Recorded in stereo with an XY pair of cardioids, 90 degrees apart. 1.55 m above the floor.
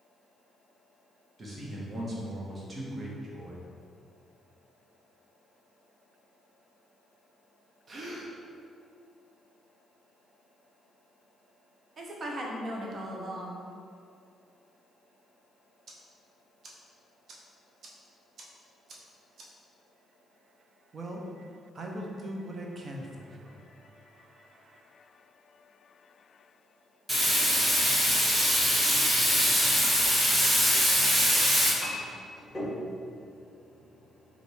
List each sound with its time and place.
1.4 s a man speaking: 40° right, 1.2 m
7.9 s a gasp: 50° right, 0.8 m
12.0 s a woman speaking: 50° right, 0.8 m
15.9 s ticking: 65° right, 0.7 m
20.9 s a man speaking: 45° right, 0.7 m
27.1 s frying: 30° right, 1.4 m
31.8 s a clink: straight ahead, 1.9 m